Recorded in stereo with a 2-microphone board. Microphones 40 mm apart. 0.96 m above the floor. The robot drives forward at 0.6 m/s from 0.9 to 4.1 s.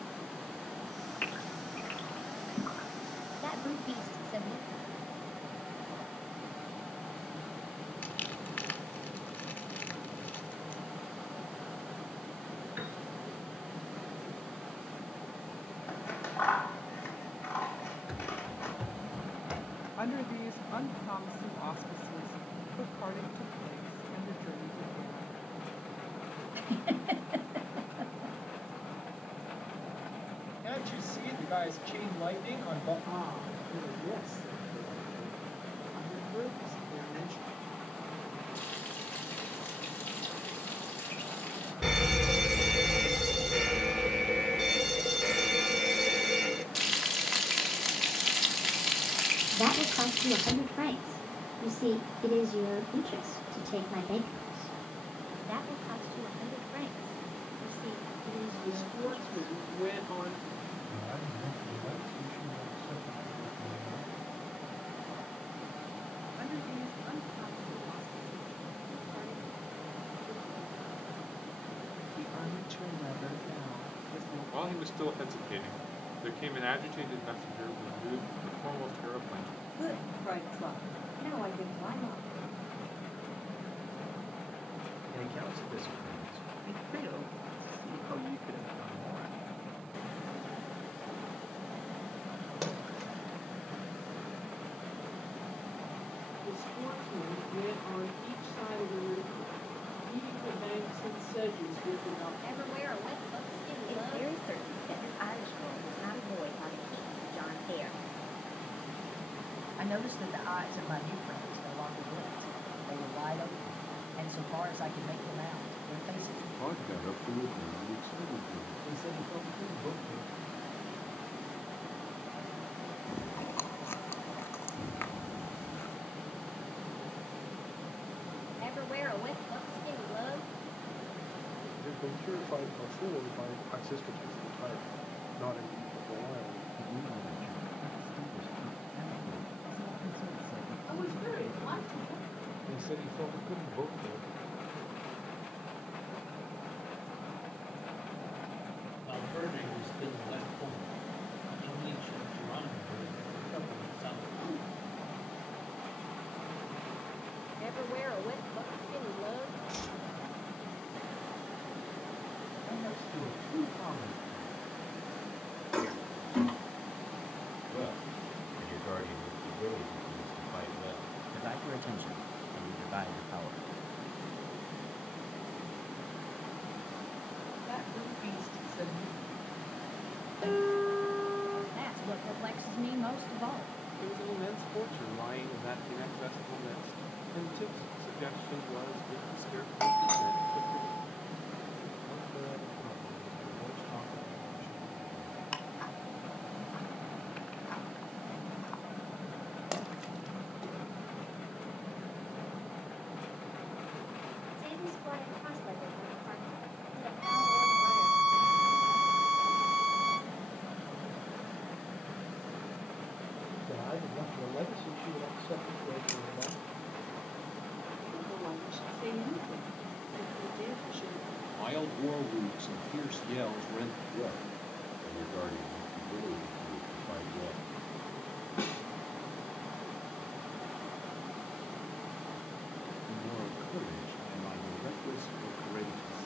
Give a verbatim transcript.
That brute beast, said Nick. Under these unpromising auspices, the parting took place and the journey began. Can't you see the guy's chain lightning on Buffalo? Ah, yes. That will cost you a hundred francs. You see, it is your interest to take my banknotes. That will cost you a hundred francs. You see, it is your... The sportsman went on... I hope you like sushi like such a good. Under these unpromising auspices, the parting took place and the journey began. The armature lever now is located. While he was still hesitating, there came an agitated messenger with news from the foremost aeroplane. Good, cried Trot. Now I can climb up. In accounts of this occurrence, I fail to see how you could have done more. The sportsmen went on each side of the river, beating the banks and sedges with the knuckles. Ever wear a wet buckskin glove? It's very certain that Miss Armstrong will not avoid how to keep John's hair. I noticed that the eyes of my new friends no longer blinked. They were wide open, and so far as I could make them out, their faces... Trot got up from the ground excitedly. He said he felt he couldn't vote for her. Ever wear a wet buckskin glove? It had been purified before by Pisistratus the tyrant, not indeed from Belial. Greek literature that distinguished an anecdote does not concern itself with... I was very glad to have... He said he felt he couldn't vote for her. While the purging was still in West Point, the English ship Geronimo was making trouble in Southport. Ever wear a wet buckskin glove? I have still two comments to make. Well, as your guardian with the ability to tease you fight well. Divide your attention, and you divide your power. That brute beast, said Nick. That's what perplexes me most of all. There was an immense fortune lying in that inaccessible nest, and Tip's suggestion was, with the Scarecrow's consent, to produce... One barrel of powder was their whole stock of ammunition remaining. Sandy squatted cross-legged on the hearthrug, lit a foul old briar. If you died and left her a legacy, she would accept it gratefully enough. I don't know why they should say anything, but if they did, shouldn't we? Wild war whoops and fierce yells rent... Well, as your guardian with the ability to tease you fight well. The moral courage I am either reckless or courageous.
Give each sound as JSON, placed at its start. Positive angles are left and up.
{"t": 1.2, "sound": "a gasp", "side_deg": 55, "distance_m": 6.0}
{"t": 3.4, "sound": "a woman speaking", "side_deg": 20, "distance_m": 1.0}
{"t": 8.0, "sound": "crumpling", "side_deg": 55, "distance_m": 1.1}
{"t": 12.8, "sound": "a piano", "side_deg": -55, "distance_m": 2.0}
{"t": 15.9, "sound": "scissors", "side_deg": 80, "distance_m": 2.0}
{"t": 18.1, "sound": "running footsteps", "side_deg": -5, "distance_m": 1.1}
{"t": 20.0, "sound": "a woman speaking", "side_deg": 60, "distance_m": 0.9}
{"t": 26.6, "sound": "a giggle", "side_deg": -55, "distance_m": 0.9}
{"t": 30.6, "sound": "a woman speaking", "side_deg": 55, "distance_m": 1.9}
{"t": 33.0, "sound": "a woman speaking", "side_deg": -5, "distance_m": 3.0}
{"t": 38.5, "sound": "frying", "side_deg": 65, "distance_m": 5.0}
{"t": 41.8, "sound": "a fire alarm", "side_deg": 0, "distance_m": 1.2}
{"t": 46.8, "sound": "frying", "side_deg": 5, "distance_m": 1.6}
{"t": 49.5, "sound": "a woman speaking", "side_deg": -15, "distance_m": 1.8}
{"t": 55.4, "sound": "a woman speaking", "side_deg": -45, "distance_m": 1.1}
{"t": 58.6, "sound": "a woman speaking", "side_deg": 30, "distance_m": 2.0}
{"t": 60.6, "sound": "a man speaking", "side_deg": -15, "distance_m": 5.5}
{"t": 66.4, "sound": "a woman speaking", "side_deg": -60, "distance_m": 2.0}
{"t": 72.2, "sound": "a woman speaking", "side_deg": 15, "distance_m": 1.6}
{"t": 74.5, "sound": "a man speaking", "side_deg": -20, "distance_m": 1.5}
{"t": 79.8, "sound": "a woman speaking", "side_deg": 75, "distance_m": 2.5}
{"t": 85.1, "sound": "a man speaking", "side_deg": -25, "distance_m": 2.0}
{"t": 86.6, "sound": "a man speaking", "side_deg": -55, "distance_m": 1.6}
{"t": 92.6, "sound": "a splash", "side_deg": -5, "distance_m": 3.5}
{"t": 96.4, "sound": "a woman speaking", "side_deg": 85, "distance_m": 2.5}
{"t": 102.4, "sound": "a woman speaking", "side_deg": -5, "distance_m": 1.9}
{"t": 103.9, "sound": "a woman speaking", "side_deg": 45, "distance_m": 1.9}
{"t": 109.8, "sound": "a man speaking", "side_deg": -45, "distance_m": 1.5}
{"t": 116.6, "sound": "a man speaking", "side_deg": 70, "distance_m": 1.0}
{"t": 118.8, "sound": "a man speaking", "side_deg": -25, "distance_m": 3.0}
{"t": 123.1, "sound": "chewing", "side_deg": 85, "distance_m": 0.5}
{"t": 128.6, "sound": "a woman speaking", "side_deg": 70, "distance_m": 1.8}
{"t": 131.8, "sound": "a man speaking", "side_deg": 20, "distance_m": 1.2}
{"t": 136.8, "sound": "a man speaking", "side_deg": -35, "distance_m": 0.6}
{"t": 140.9, "sound": "a woman speaking", "side_deg": 75, "distance_m": 4.5}
{"t": 142.7, "sound": "a man speaking", "side_deg": -35, "distance_m": 0.9}
{"t": 149.0, "sound": "a man speaking", "side_deg": 75, "distance_m": 5.5}
{"t": 154.3, "sound": "a whoosh", "side_deg": 55, "distance_m": 5.0}
{"t": 157.6, "sound": "a woman speaking", "side_deg": 35, "distance_m": 0.7}
{"t": 159.7, "sound": "chopping", "side_deg": 5, "distance_m": 0.8}
{"t": 162.7, "sound": "a man speaking", "side_deg": 60, "distance_m": 5.0}
{"t": 165.7, "sound": "a toilet flushing", "side_deg": 10, "distance_m": 2.0}
{"t": 167.7, "sound": "a man speaking", "side_deg": 65, "distance_m": 3.0}
{"t": 171.3, "sound": "a man speaking", "side_deg": -55, "distance_m": 0.7}
{"t": 177.6, "sound": "a woman speaking", "side_deg": 85, "distance_m": 5.0}
{"t": 180.4, "sound": "a guitar", "side_deg": -10, "distance_m": 3.0}
{"t": 181.8, "sound": "a woman speaking", "side_deg": -40, "distance_m": 1.4}
{"t": 184.0, "sound": "a man speaking", "side_deg": 55, "distance_m": 0.8}
{"t": 189.8, "sound": "a doorbell", "side_deg": 50, "distance_m": 1.7}
{"t": 192.0, "sound": "a man speaking", "side_deg": 85, "distance_m": 3.5}
{"t": 195.5, "sound": "ticking", "side_deg": 40, "distance_m": 1.6}
{"t": 199.7, "sound": "a splash", "side_deg": -15, "distance_m": 1.6}
{"t": 204.6, "sound": "a woman speaking", "side_deg": -10, "distance_m": 4.5}
{"t": 207.2, "sound": "a violin", "side_deg": -15, "distance_m": 1.0}
{"t": 213.4, "sound": "a man speaking", "side_deg": 45, "distance_m": 3.5}
{"t": 216.1, "sound": "a camera shutter", "side_deg": 50, "distance_m": 0.8}
{"t": 218.1, "sound": "a woman speaking", "side_deg": -25, "distance_m": 1.8}
{"t": 221.5, "sound": "a man speaking", "side_deg": 25, "distance_m": 1.3}
{"t": 224.1, "sound": "a man speaking", "side_deg": 65, "distance_m": 1.4}
{"t": 228.6, "sound": "a snare drum", "side_deg": 75, "distance_m": 1.4}
{"t": 233.1, "sound": "a man speaking", "side_deg": 80, "distance_m": 1.2}